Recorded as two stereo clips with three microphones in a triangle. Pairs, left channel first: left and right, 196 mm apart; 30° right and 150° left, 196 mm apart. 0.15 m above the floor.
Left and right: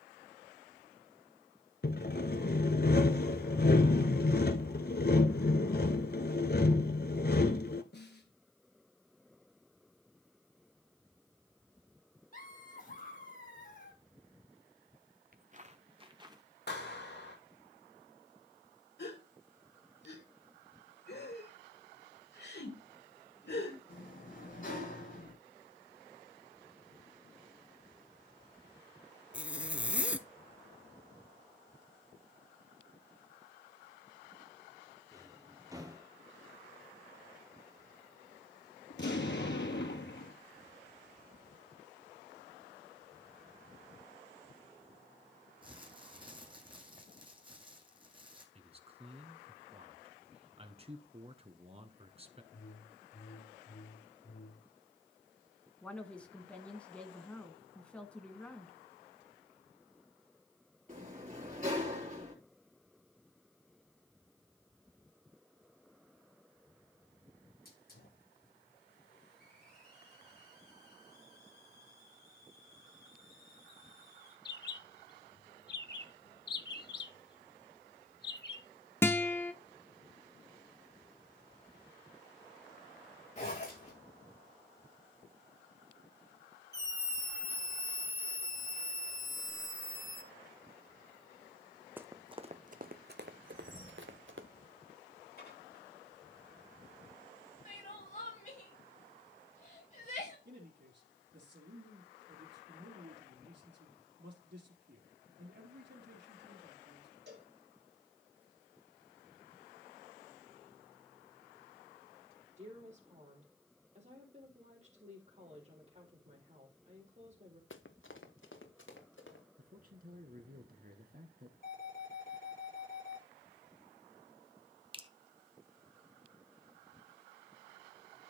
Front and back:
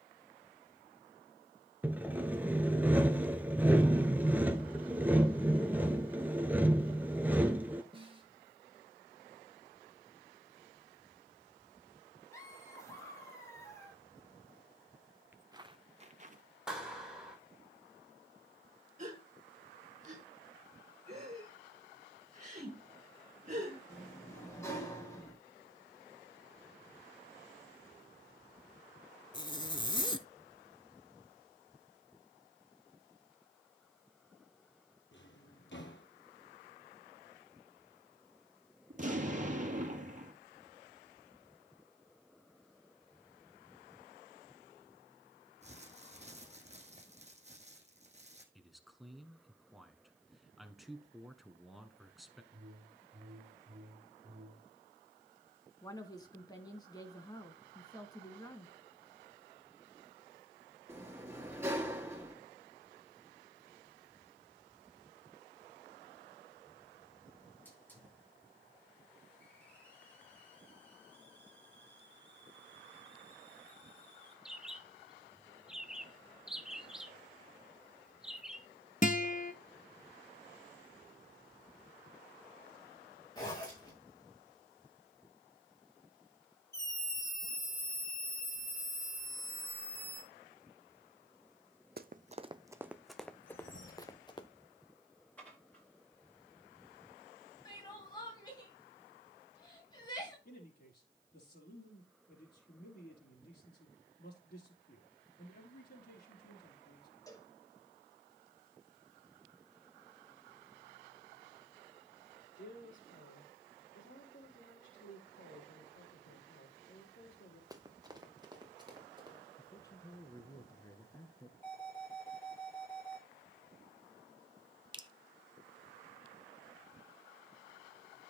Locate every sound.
1.8 s sawing: 70° left, 0.9 m
7.9 s a snare drum: 90° left, 1.9 m
12.3 s laughter: 45° left, 7 m
15.3 s footsteps: 130° right, 1.0 m; by 16.4 s 160° right, 1.6 m
16.7 s a clap: 65° left, 5.5 m
19.0 s a gasp: 105° left, 2.5 m
23.9 s a sliding door: 45° left, 9 m
29.3 s a zipper: 15° right, 0.5 m
35.1 s a drawer: 20° right, 1.8 m
38.9 s an explosion: 105° left, 1.9 m
45.6 s crumpling: 155° right, 1.9 m
48.5 s a man speaking: 120° right, 1.3 m
52.5 s a whoosh: 115° left, 1.0 m
55.8 s a woman speaking: 15° left, 1.5 m
60.9 s a sliding door: 135° right, 3 m
67.7 s a hiss: 50° left, 8 m
74.5 s a bird: 65° left, 0.7 m
79.0 s a guitar: 10° left, 0.7 m
83.3 s a zipper: 40° left, 7.5 m
86.7 s a scream: 60° right, 4 m
92.0 s running footsteps: 170° right, 0.6 m; by 94.4 s 95° right, 1.3 m
93.4 s a whoosh: 45° right, 4 m
95.4 s dishes clattering: 55° left, 9 m
97.7 s crying: 40° left, 7 m
100.5 s a man speaking: 65° right, 4.5 m
107.3 s a cowbell: 100° right, 3 m
112.6 s a woman speaking: 40° right, 5 m
117.7 s running footsteps: 80° left, 1.2 m; by 119.5 s 85° left, 3.5 m
119.6 s a man speaking: 95° right, 1.7 m
121.6 s an alarm: 50° left, 8.5 m
124.9 s dripping: 145° right, 0.8 m